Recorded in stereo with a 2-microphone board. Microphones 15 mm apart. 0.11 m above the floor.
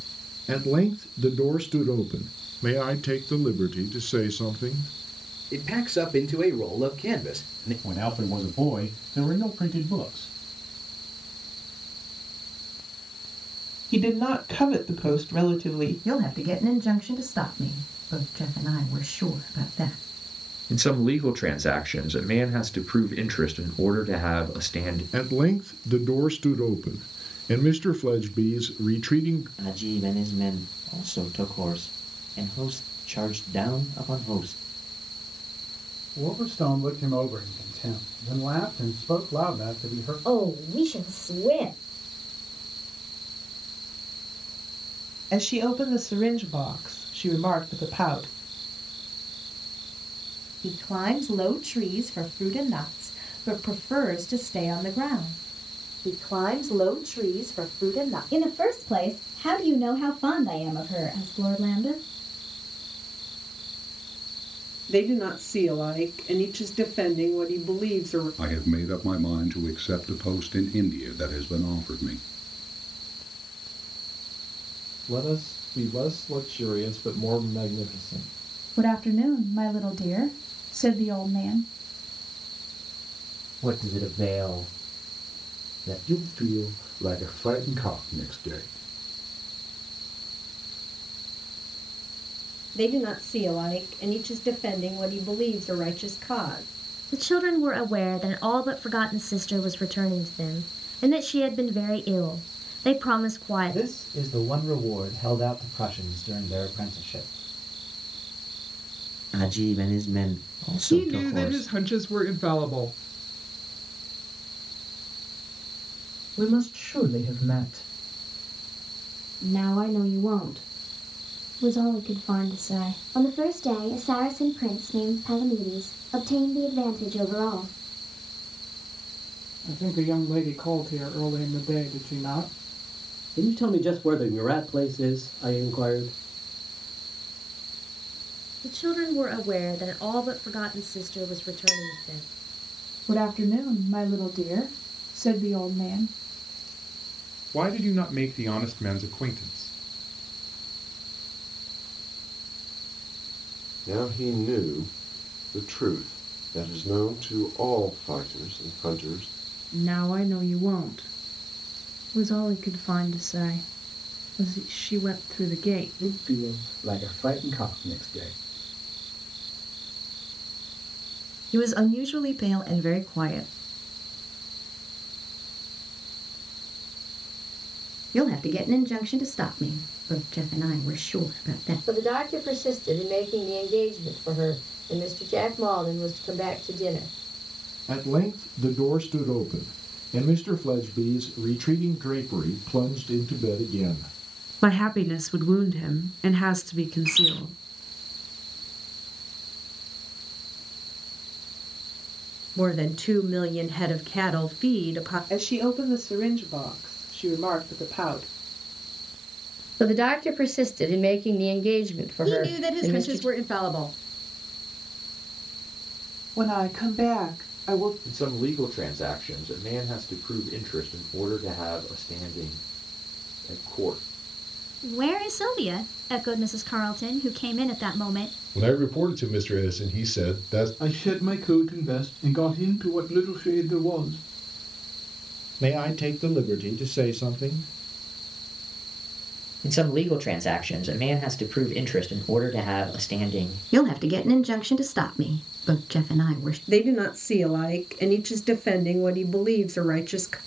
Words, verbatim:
At length the door stood open. May I take the liberty to say something? It packs up into a roll of canvas. When Alfred was a boy, there were no printed books. He did not covet the post relatively. You'll have to get an injunction to stop me. Both Jeff and I were sure about that. In some legal transactions, a man has to prove interest in order to have a stand. At length the door stood open, and Mister Fledgeby's retreating Najib and his men also took horse, and host charged down upon host. Wolverstone looked him over in contempt, then laughed and spoke loud enough to be heard. Oh, we should swim. As she opened the syringe box, she remarked with a pout, He climbs low trees for fruit and nuts, but prefers to stay on the ground. He climbs low trees for fruit and nuts. In the first place, how do you know how fond I am of her? Asked Lord Lambeth. They do not see alike, and each is defending what he believes or... I have made up my mind to accept a post in India that has been offered me. Let us be less luxurious, but more magnificent. Good afternoon, my little dear, said the old man. What does it avail? That you'll feel like a frightened cock next day. They do not see alike, and each is defending what he believes a righteous cause. The children were aware that an all-but-forgotten sister was returning to them, and that she had been very ill. They promised quietly. This is the one reward held out to Prussians during their apprenticeship. Najib and his men also took horse. He knew that his hunches were infallible. We must surely have met. Now I know you won't, was all he could find to say. On the first day, a Saracen prince named Palamedes obtained the advantage over all. I think a young lady called here early in the day, did she not? Can you tell me just where the Murat place is? I inquired. The children were aware that an all-but-forgotten sister was returning to them. Good afternoon, my little dear, said the old man. Why did you not make the honest man's acquaintance? Now he knew the truth that is known to all fighters and hunters. Now I know you won't, was all he could find to say, as she went through the gate. You'll feel like a frightened cock next day. He was unusually pale and very quiet. You'll have to get an injunction to stop me. Both Jeff and I were sure about that. But the doctor persisted in making the engagement for her, and Mister Jack Maldon was to come back to dinner. At length the door stood open, and Mister Fledgeby's retreating drapery plunged into bed again. My happiness would wound him, and has to be concealed. More than two million head of cattle feed upon... As she opened the syringe box, she remarked with a pout. But the doctor persisted in making the engagement for he her. He knew that his hunches were infallible. When I come back, I will... In some legal transactions, a man has to prove interest in order to have a standing at court. Where is Sylvia? Echoed Missus Carleton, who came in at that moment. When I reported to Mister Edison, he said that... I shed my coat and vest and got into what little shade there was. May I take the liberty to say something? In some legal transactions, a man has to prove interest in order to have a standing. You'll have to get an injunction to stop me. Both Jeff and I were... They do not see alike, and each is defending what he believes a righteous...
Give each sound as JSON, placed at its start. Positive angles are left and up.
{"t": 0.5, "sound": "a man speaking", "side_deg": -25, "distance_m": 1.5}
{"t": 2.6, "sound": "a man speaking", "side_deg": 20, "distance_m": 1.1}
{"t": 5.5, "sound": "a man speaking", "side_deg": -50, "distance_m": 2.5}
{"t": 7.8, "sound": "a man speaking", "side_deg": 65, "distance_m": 4.5}
{"t": 13.9, "sound": "a woman speaking", "side_deg": 60, "distance_m": 3.5}
{"t": 16.1, "sound": "a woman speaking", "side_deg": -70, "distance_m": 6.0}
{"t": 20.7, "sound": "a man speaking", "side_deg": -15, "distance_m": 2.0}
{"t": 25.1, "sound": "a man speaking", "side_deg": -20, "distance_m": 1.2}
{"t": 29.6, "sound": "a man speaking", "side_deg": -55, "distance_m": 3.0}
{"t": 36.2, "sound": "a man speaking", "side_deg": -70, "distance_m": 4.0}
{"t": 40.2, "sound": "a woman speaking", "side_deg": -35, "distance_m": 3.0}
{"t": 45.3, "sound": "a woman speaking", "side_deg": -40, "distance_m": 2.5}
{"t": 50.6, "sound": "a woman speaking", "side_deg": -45, "distance_m": 2.5}
{"t": 56.0, "sound": "a woman speaking", "side_deg": -70, "distance_m": 5.0}
{"t": 58.3, "sound": "a woman speaking", "side_deg": -55, "distance_m": 4.5}
{"t": 64.9, "sound": "a woman speaking", "side_deg": 5, "distance_m": 2.5}
{"t": 68.4, "sound": "a man speaking", "side_deg": 0, "distance_m": 1.5}
{"t": 75.1, "sound": "a man speaking", "side_deg": -55, "distance_m": 3.0}
{"t": 78.8, "sound": "a woman speaking", "side_deg": 45, "distance_m": 5.0}
{"t": 83.6, "sound": "a man speaking", "side_deg": -65, "distance_m": 4.0}
{"t": 86.1, "sound": "a man speaking", "side_deg": -70, "distance_m": 4.0}
{"t": 92.8, "sound": "a woman speaking", "side_deg": 45, "distance_m": 3.5}
{"t": 97.1, "sound": "a woman speaking", "side_deg": -10, "distance_m": 1.1}
{"t": 103.7, "sound": "a man speaking", "side_deg": 35, "distance_m": 4.5}
{"t": 109.3, "sound": "a man speaking", "side_deg": -45, "distance_m": 2.0}
{"t": 110.9, "sound": "a woman speaking", "side_deg": 20, "distance_m": 1.5}
{"t": 116.4, "sound": "a woman speaking", "side_deg": -55, "distance_m": 6.0}
{"t": 119.4, "sound": "a woman speaking", "side_deg": -55, "distance_m": 4.0}
{"t": 123.2, "sound": "a woman speaking", "side_deg": -65, "distance_m": 5.5}
{"t": 129.6, "sound": "a woman speaking", "side_deg": 30, "distance_m": 3.5}
{"t": 133.4, "sound": "a man speaking", "side_deg": 45, "distance_m": 5.0}
{"t": 138.6, "sound": "a woman speaking", "side_deg": -35, "distance_m": 1.9}
{"t": 141.7, "sound": "a clink", "side_deg": -25, "distance_m": 1.3}
{"t": 143.1, "sound": "a woman speaking", "side_deg": -60, "distance_m": 5.5}
{"t": 147.5, "sound": "a man speaking", "side_deg": 55, "distance_m": 2.0}
{"t": 153.9, "sound": "a man speaking", "side_deg": -65, "distance_m": 3.0}
{"t": 159.7, "sound": "a woman speaking", "side_deg": -30, "distance_m": 1.5}
{"t": 166.0, "sound": "a man speaking", "side_deg": -65, "distance_m": 5.5}
{"t": 171.5, "sound": "a woman speaking", "side_deg": -10, "distance_m": 1.3}
{"t": 178.1, "sound": "a woman speaking", "side_deg": -40, "distance_m": 1.5}
{"t": 181.9, "sound": "a woman speaking", "side_deg": -55, "distance_m": 5.5}
{"t": 187.9, "sound": "a man speaking", "side_deg": -75, "distance_m": 4.5}
{"t": 194.6, "sound": "a woman speaking", "side_deg": 20, "distance_m": 1.1}
{"t": 197.1, "sound": "a bird", "side_deg": -10, "distance_m": 1.5}
{"t": 202.6, "sound": "a woman speaking", "side_deg": 10, "distance_m": 1.3}
{"t": 205.3, "sound": "a woman speaking", "side_deg": -60, "distance_m": 2.5}
{"t": 209.8, "sound": "a woman speaking", "side_deg": -45, "distance_m": 1.8}
{"t": 212.2, "sound": "a woman speaking", "side_deg": 5, "distance_m": 1.3}
{"t": 216.4, "sound": "a woman speaking", "side_deg": -65, "distance_m": 5.5}
{"t": 218.1, "sound": "a man speaking", "side_deg": 25, "distance_m": 3.0}
{"t": 224.8, "sound": "a woman speaking", "side_deg": -5, "distance_m": 1.1}
{"t": 228.6, "sound": "a man speaking", "side_deg": 10, "distance_m": 3.0}
{"t": 230.8, "sound": "a man speaking", "side_deg": 55, "distance_m": 4.5}
{"t": 235.6, "sound": "a man speaking", "side_deg": -50, "distance_m": 2.0}
{"t": 239.6, "sound": "a man speaking", "side_deg": 25, "distance_m": 2.5}
{"t": 243.7, "sound": "a woman speaking", "side_deg": 0, "distance_m": 1.5}
{"t": 246.7, "sound": "a woman speaking", "side_deg": 20, "distance_m": 1.7}